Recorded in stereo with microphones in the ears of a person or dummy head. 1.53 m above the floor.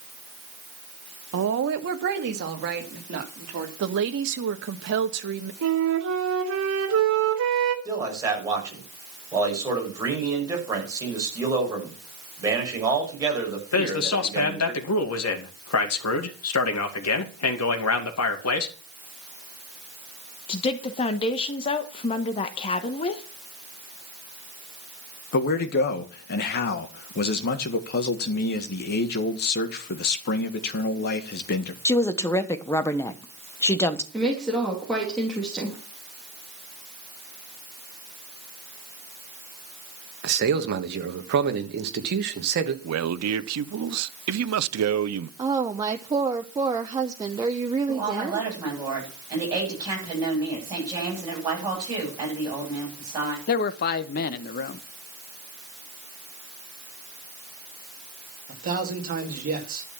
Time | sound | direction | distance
1.3 | a woman speaking | 60° right (ahead or behind) | 1.0 m
3.8 | a woman speaking | 60° right (ahead or behind) | 1.4 m
5.6 | a flute | 65° right (ahead or behind) | 2.5 m
7.8 | a man speaking | 20° right (ahead or behind) | 6 m
13.7 | a man speaking | 85° left | 2 m
20.5 | a woman speaking | 30° left (ahead or behind) | 1.0 m
25.3 | a man speaking | 55° left (ahead or behind) | 1.4 m
31.9 | a woman speaking | 15° left (ahead or behind) | 1.1 m
34.1 | a woman speaking | 5° left (ahead or behind) | 2.5 m
40.2 | a man speaking | 55° right (ahead or behind) | 1.6 m
42.8 | a man speaking | 80° right | 0.8 m
45.4 | a woman speaking | 20° right (ahead or behind) | 0.7 m
47.9 | a woman speaking | 20° right (ahead or behind) | 8.5 m
53.5 | a man speaking | 50° left (ahead or behind) | 0.9 m
58.5 | a man speaking | 45° right (ahead or behind) | 3 m